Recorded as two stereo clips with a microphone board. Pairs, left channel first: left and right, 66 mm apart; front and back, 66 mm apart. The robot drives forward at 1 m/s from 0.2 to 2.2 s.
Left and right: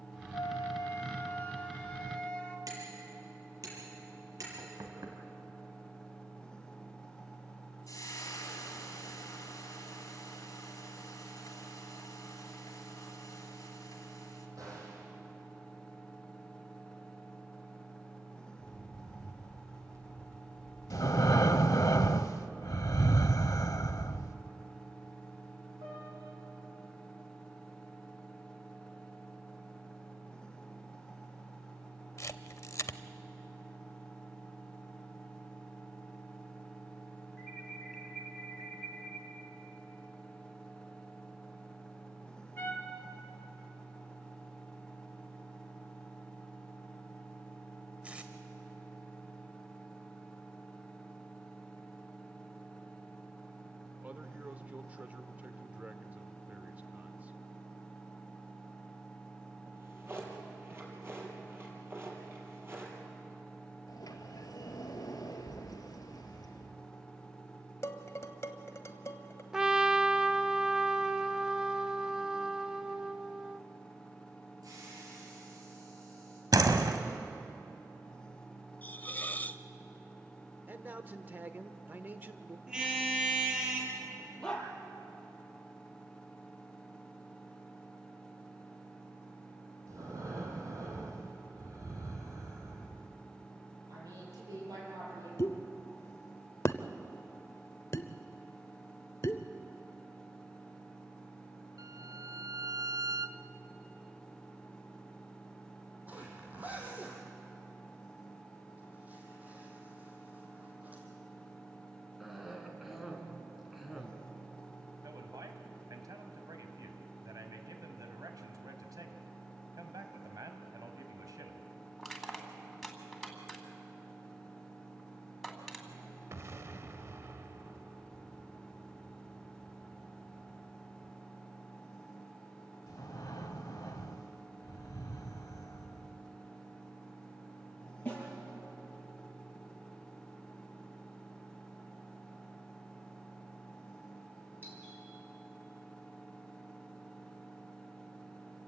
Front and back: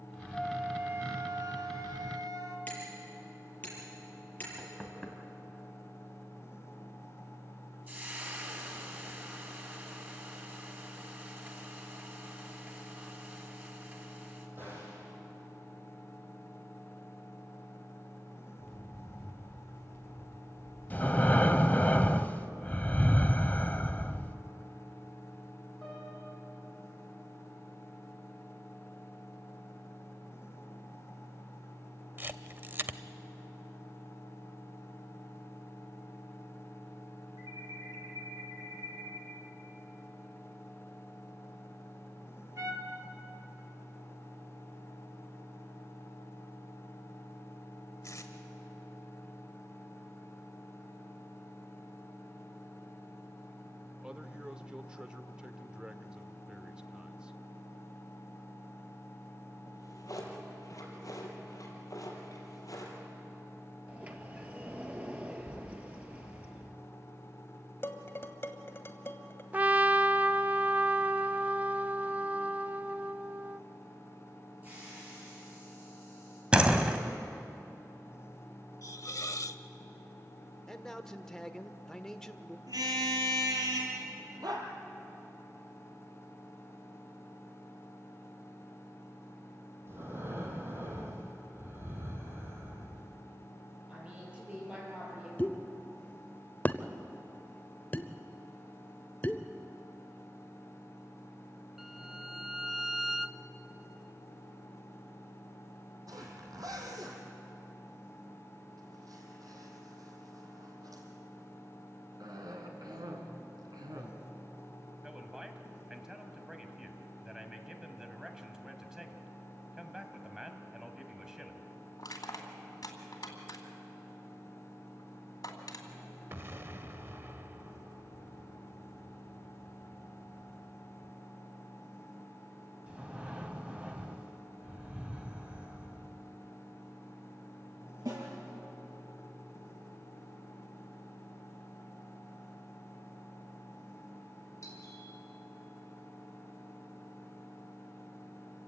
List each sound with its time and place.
0.3 s a flute: 75° left, 0.5 m; by 2.6 s 165° left, 1.8 m
2.7 s hammering: 65° right, 6 m
4.6 s knocking: 80° right, 2.5 m
7.9 s frying: 120° left, 2.5 m
14.6 s a gunshot: 125° right, 6 m
18.6 s footsteps: 80° right, 5 m; by 20.8 s 40° right, 4.5 m
20.9 s breathing: 60° left, 0.8 m
25.8 s a piano: 85° right, 9.5 m
32.2 s a camera shutter: 125° left, 0.6 m
37.4 s an alarm: straight behind, 2.5 m
42.6 s a trumpet: 145° left, 2.5 m
48.0 s tape being pulled: 20° right, 1.6 m
54.0 s a man speaking: 120° right, 0.8 m
59.7 s a drawer: 35° right, 4 m
63.9 s a sliding door: 110° left, 1.9 m
67.8 s dishes clattering: 50° left, 1.2 m
69.5 s a trumpet: 155° right, 0.6 m
74.6 s a hiss: 115° right, 9.5 m
76.5 s a door slam: 105° right, 1.6 m
78.8 s a hiss: 30° left, 0.6 m
80.7 s a man speaking: 75° right, 0.8 m
82.7 s a car horn: 165° right, 4.5 m
84.4 s a dog barking: 170° left, 3 m
89.9 s breathing: 125° right, 3.5 m
93.9 s a woman speaking: 105° right, 9.5 m
95.4 s a pop: 55° left, 0.8 m
101.8 s a violin: 95° right, 0.6 m
106.1 s a zipper: 155° right, 3.5 m
112.2 s a cough: 175° right, 3.5 m
115.0 s a man speaking: 100° right, 2 m
122.0 s crushing: straight ahead, 2.5 m
126.3 s an explosion: 130° right, 0.8 m
132.9 s breathing: 110° left, 1.1 m
138.1 s a snare drum: 155° left, 8 m
144.6 s a doorbell: 35° right, 4.5 m